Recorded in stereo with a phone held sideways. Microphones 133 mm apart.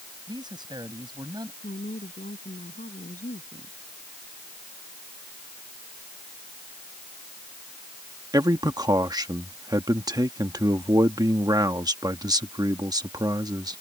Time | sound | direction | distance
0.3 | a man speaking | 35° right (ahead or behind) | ?
1.6 | a woman speaking | 80° left | ?
8.3 | a man speaking | 30° right (ahead or behind) | ?